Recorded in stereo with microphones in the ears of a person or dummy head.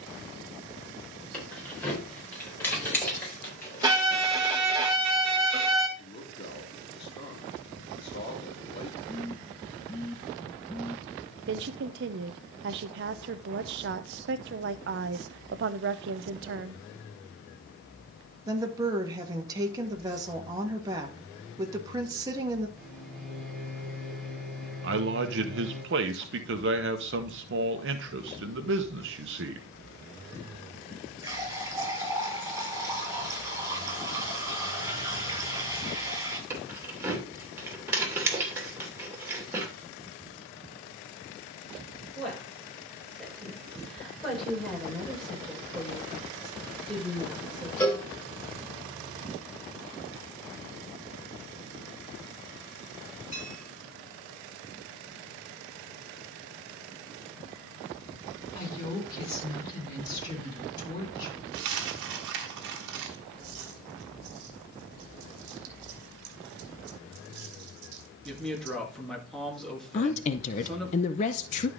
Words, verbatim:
Then she continued, as she cast her bloodshot, spectre-like eyes upon the ruffians in turn. Then the bird, having taken the vessel on her back, with the prince sitting in the... I lodge at his place because I have some small interest in the business, you see. Well, but you had another subject for your thoughts, did you not, Sir? A yoke is not an instrument of torture. Give me a draught from my palms, O Aunt entered, and the rest trooped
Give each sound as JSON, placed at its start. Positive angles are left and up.
{"t": 1.3, "sound": "keys jangling", "side_deg": 10, "distance_m": 4.0}
{"t": 3.8, "sound": "a violin", "side_deg": -20, "distance_m": 1.1}
{"t": 6.0, "sound": "a man speaking", "side_deg": 35, "distance_m": 3.0}
{"t": 9.1, "sound": "a phone buzzing", "side_deg": 10, "distance_m": 0.6}
{"t": 11.5, "sound": "a woman speaking", "side_deg": -55, "distance_m": 0.7}
{"t": 18.5, "sound": "a woman speaking", "side_deg": -20, "distance_m": 1.8}
{"t": 22.8, "sound": "a microwave", "side_deg": 5, "distance_m": 3.5}
{"t": 24.8, "sound": "a man speaking", "side_deg": -55, "distance_m": 1.2}
{"t": 31.2, "sound": "a running tap", "side_deg": -15, "distance_m": 6.0}
{"t": 36.5, "sound": "keys jangling", "side_deg": -10, "distance_m": 2.5}
{"t": 42.1, "sound": "a woman speaking", "side_deg": 5, "distance_m": 5.0}
{"t": 47.8, "sound": "a cowbell", "side_deg": 15, "distance_m": 4.0}
{"t": 53.3, "sound": "a bell", "side_deg": -10, "distance_m": 7.5}
{"t": 58.5, "sound": "a woman speaking", "side_deg": 25, "distance_m": 4.5}
{"t": 61.5, "sound": "a dropped coin", "side_deg": -65, "distance_m": 1.5}
{"t": 68.2, "sound": "a man speaking", "side_deg": 0, "distance_m": 2.5}
{"t": 69.9, "sound": "a woman speaking", "side_deg": 40, "distance_m": 0.6}